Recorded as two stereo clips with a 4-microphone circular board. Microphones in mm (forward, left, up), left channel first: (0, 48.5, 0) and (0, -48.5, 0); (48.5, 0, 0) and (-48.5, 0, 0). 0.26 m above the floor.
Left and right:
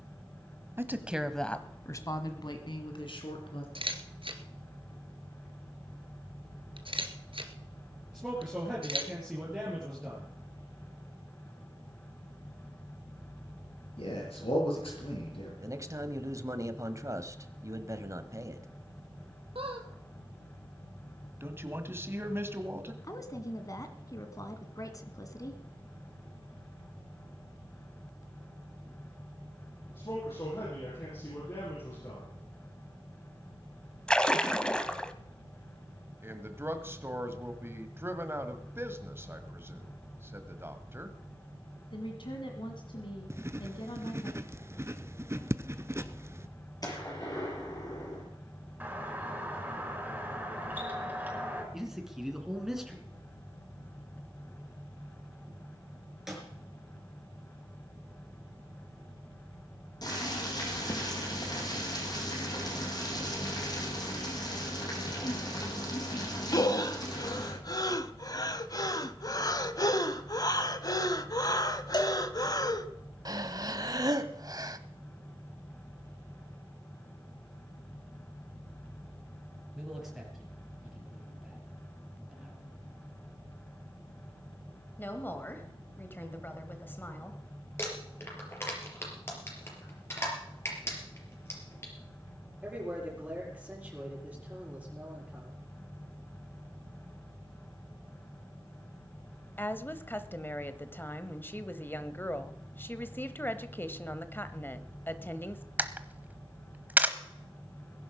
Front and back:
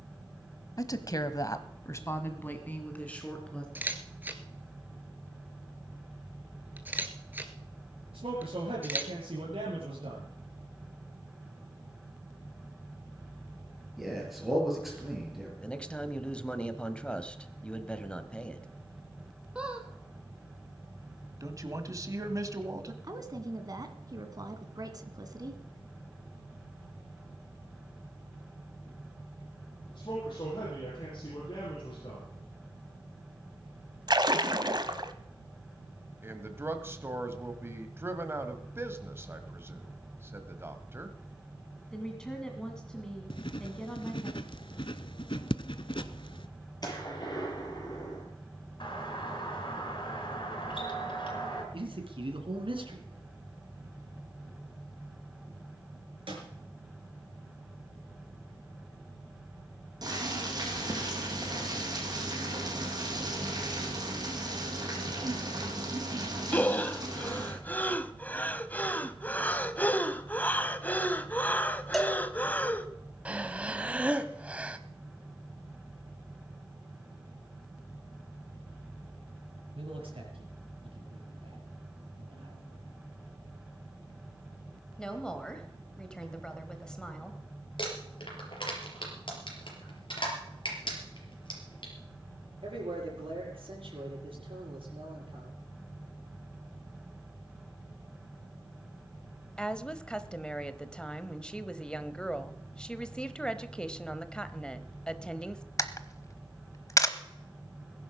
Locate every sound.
0.8 s a woman speaking: 35° right, 1.3 m; by 3.6 s 80° left, 3 m
3.8 s a camera shutter: 110° right, 1.7 m
8.1 s a man speaking: 170° right, 5 m
14.0 s a man speaking: 90° left, 6 m
15.6 s a man speaking: 70° right, 1.3 m
19.6 s a squeak: 100° right, 2.5 m
21.4 s a man speaking: 145° right, 1.6 m
23.0 s a woman speaking: 140° left, 2.0 m
29.9 s a man speaking: 45° left, 8 m
34.1 s a splash: 170° left, 1.0 m
36.2 s a man speaking: 135° right, 1.6 m
41.9 s a woman speaking: 80° left, 1.9 m
43.3 s writing: 25° right, 0.7 m
46.8 s a gunshot: 45° left, 5.5 m
48.8 s a doorbell: 20° right, 5 m
51.7 s a man speaking: 175° right, 2.5 m
56.3 s a snare drum: 175° right, 5.5 m
60.0 s boiling: 135° left, 6 m
66.5 s breathing: 65° left, 0.8 m
71.9 s a cowbell: 90° left, 1.9 m
73.2 s breathing: 110° right, 0.9 m
79.7 s a man speaking: 175° right, 7 m
85.0 s a woman speaking: 70° left, 1.5 m
87.8 s crumpling: 25° left, 4.5 m
92.6 s a man speaking: 165° right, 7.5 m
99.6 s a woman speaking: 65° left, 0.9 m
105.8 s a camera shutter: 25° right, 1.0 m